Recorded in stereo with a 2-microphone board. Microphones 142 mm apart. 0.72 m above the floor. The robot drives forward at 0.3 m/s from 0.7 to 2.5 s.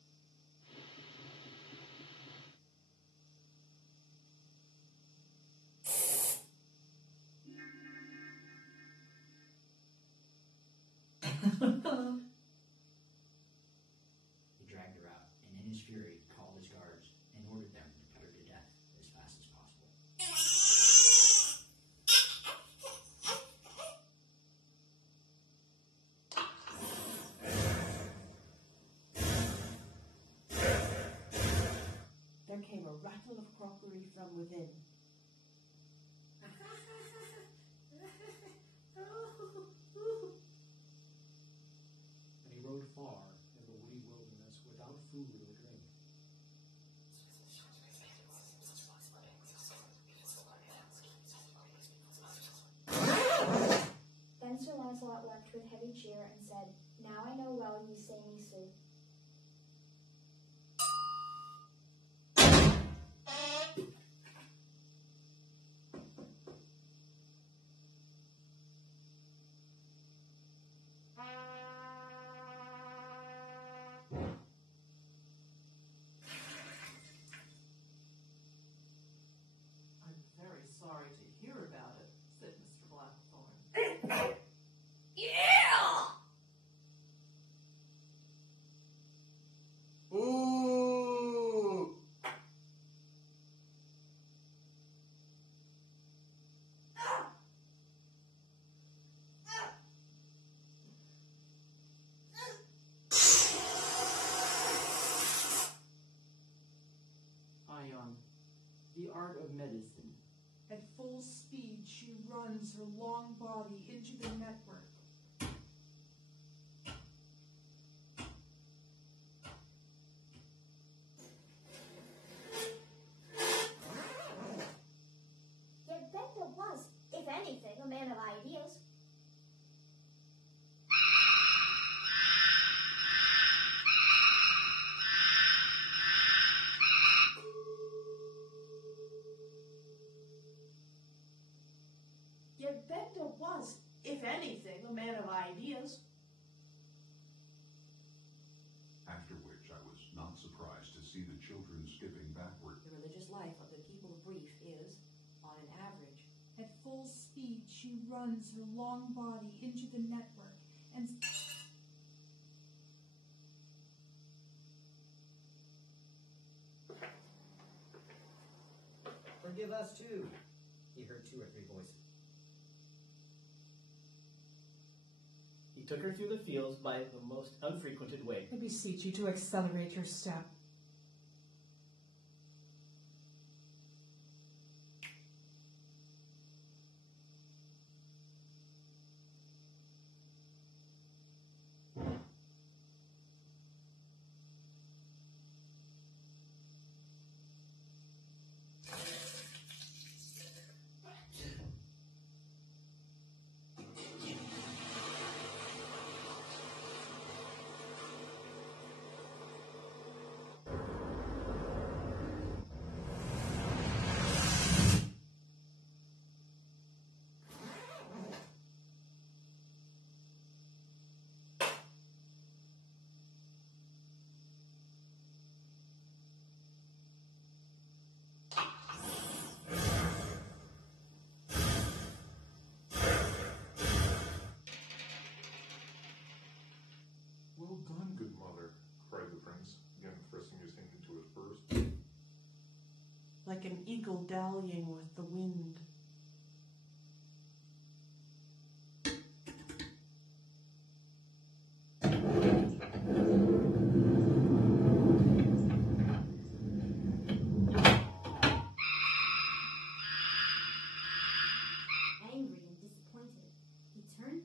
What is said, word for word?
He dragged her out, and in his fury called his guards and ordered them to put her to death as fast as possible. There came a rattle of crockery from within. And he rode far in the woody wilderness without food or drink. Then Sir Launcelot wept with heavy cheer and said, "Now I know well ye say me so." Sorry to hear about it, said Mister Blackthorn. Yeah! Ooh! Ion, the art of medicine. At full speed, she runs her long body into the network. Yet Bethel was, if anything, a man of ideas. Yet Bethel was, if anything, a man of ideas. After which I was not surprised to see the children skipping backward. The religious life of the people of Brief is, on an average, at full speed she runs her long body into the network and... Forgive us too, he heard two or three voices. He took her through the fields by the most unfrequented way. I beseech you to accelerate your step. Well done, good mother, cried the prince, again thrusting his hand into his purse. Like an eagle dallying with the wind.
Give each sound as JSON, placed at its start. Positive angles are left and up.
{"t": 5.8, "sound": "a hiss", "side_deg": -75, "distance_m": 0.6}
{"t": 7.4, "sound": "a ringtone", "side_deg": -40, "distance_m": 2.0}
{"t": 11.2, "sound": "a giggle", "side_deg": 0, "distance_m": 1.1}
{"t": 14.6, "sound": "a man speaking", "side_deg": -65, "distance_m": 1.8}
{"t": 20.2, "sound": "a baby crying", "side_deg": 50, "distance_m": 0.7}
{"t": 26.3, "sound": "breathing", "side_deg": 65, "distance_m": 0.6}
{"t": 32.5, "sound": "a woman speaking", "side_deg": -65, "distance_m": 1.1}
{"t": 36.4, "sound": "laughter", "side_deg": 30, "distance_m": 1.0}
{"t": 42.4, "sound": "a man speaking", "side_deg": 5, "distance_m": 0.9}
{"t": 47.1, "sound": "whispering", "side_deg": -50, "distance_m": 1.9}
{"t": 52.9, "sound": "a zipper", "side_deg": 20, "distance_m": 0.6}
{"t": 54.4, "sound": "a woman speaking", "side_deg": -35, "distance_m": 1.9}
{"t": 60.8, "sound": "a bell", "side_deg": 40, "distance_m": 1.3}
{"t": 62.4, "sound": "a door slam", "side_deg": -20, "distance_m": 1.1}
{"t": 63.8, "sound": "a splash", "side_deg": -65, "distance_m": 1.0}
{"t": 65.9, "sound": "knocking", "side_deg": -35, "distance_m": 1.1}
{"t": 71.2, "sound": "a trumpet", "side_deg": 30, "distance_m": 1.1}
{"t": 74.1, "sound": "a thud", "side_deg": -70, "distance_m": 1.7}
{"t": 76.2, "sound": "a running tap", "side_deg": -10, "distance_m": 0.7}
{"t": 80.0, "sound": "a woman speaking", "side_deg": -30, "distance_m": 1.5}
{"t": 83.7, "sound": "a sneeze", "side_deg": -20, "distance_m": 0.6}
{"t": 85.2, "sound": "a shout", "side_deg": -70, "distance_m": 1.9}
{"t": 90.1, "sound": "a shout", "side_deg": -15, "distance_m": 0.6}
{"t": 92.2, "sound": "a clap", "side_deg": -35, "distance_m": 1.4}
{"t": 97.0, "sound": "a shout", "side_deg": 5, "distance_m": 1.3}
{"t": 103.1, "sound": "breathing", "side_deg": -25, "distance_m": 1.2}
{"t": 107.7, "sound": "a man speaking", "side_deg": 45, "distance_m": 1.4}
{"t": 110.7, "sound": "a woman speaking", "side_deg": 5, "distance_m": 1.0}
{"t": 114.2, "sound": "an alarm clock", "side_deg": -75, "distance_m": 1.9}
{"t": 121.2, "sound": "a squeak", "side_deg": 30, "distance_m": 0.7}
{"t": 123.8, "sound": "a zipper", "side_deg": -15, "distance_m": 0.6}
{"t": 125.9, "sound": "a woman speaking", "side_deg": -25, "distance_m": 1.8}
{"t": 130.9, "sound": "a scream", "side_deg": -25, "distance_m": 0.7}
{"t": 137.4, "sound": "a clink", "side_deg": -60, "distance_m": 0.8}
{"t": 142.6, "sound": "a woman speaking", "side_deg": 60, "distance_m": 1.0}
{"t": 149.1, "sound": "a man speaking", "side_deg": 10, "distance_m": 0.9}
{"t": 152.8, "sound": "a woman speaking", "side_deg": 45, "distance_m": 0.7}
{"t": 156.6, "sound": "a woman speaking", "side_deg": -45, "distance_m": 0.9}
{"t": 161.2, "sound": "dishes clattering", "side_deg": 75, "distance_m": 0.6}
{"t": 166.9, "sound": "footsteps", "side_deg": 30, "distance_m": 0.9}
{"t": 169.4, "sound": "a man speaking", "side_deg": -25, "distance_m": 1.7}
{"t": 175.8, "sound": "a man speaking", "side_deg": -30, "distance_m": 0.7}
{"t": 178.5, "sound": "a woman speaking", "side_deg": -25, "distance_m": 0.5}
{"t": 185.0, "sound": "a finger snap", "side_deg": 50, "distance_m": 0.9}
{"t": 191.9, "sound": "a thud", "side_deg": -85, "distance_m": 0.9}
{"t": 198.8, "sound": "a crack", "side_deg": 20, "distance_m": 0.6}
{"t": 201.0, "sound": "a sneeze", "side_deg": -45, "distance_m": 1.8}
{"t": 203.8, "sound": "a toilet flushing", "side_deg": 35, "distance_m": 0.7}
{"t": 210.7, "sound": "a door slam", "side_deg": -40, "distance_m": 1.8}
{"t": 212.7, "sound": "an explosion", "side_deg": 15, "distance_m": 0.6}
{"t": 217.4, "sound": "a zipper", "side_deg": 5, "distance_m": 0.7}
{"t": 221.6, "sound": "breaking glass", "side_deg": -5, "distance_m": 1.4}
{"t": 228.5, "sound": "breathing", "side_deg": -55, "distance_m": 1.0}
{"t": 234.7, "sound": "a rattle", "side_deg": -65, "distance_m": 0.6}
{"t": 237.6, "sound": "a man speaking", "side_deg": 40, "distance_m": 0.9}
{"t": 241.7, "sound": "a thud", "side_deg": 45, "distance_m": 0.7}
{"t": 243.5, "sound": "a woman speaking", "side_deg": -5, "distance_m": 0.6}
{"t": 249.1, "sound": "dishes clattering", "side_deg": -65, "distance_m": 0.8}
{"t": 252.0, "sound": "a sliding door", "side_deg": 10, "distance_m": 0.5}
{"t": 258.8, "sound": "a scream", "side_deg": -50, "distance_m": 1.6}
{"t": 262.2, "sound": "a woman speaking", "side_deg": -20, "distance_m": 0.9}